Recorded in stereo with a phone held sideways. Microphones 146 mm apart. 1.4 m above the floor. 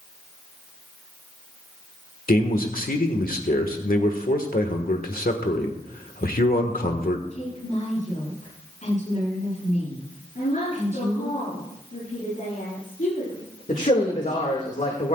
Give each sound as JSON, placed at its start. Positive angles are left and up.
{"t": 2.3, "sound": "a man speaking", "side_deg": 75, "distance_m": 1.5}
{"t": 7.3, "sound": "a woman speaking", "side_deg": 55, "distance_m": 9.0}
{"t": 10.3, "sound": "a woman speaking", "side_deg": 65, "distance_m": 9.0}
{"t": 13.7, "sound": "a man speaking", "side_deg": 55, "distance_m": 2.0}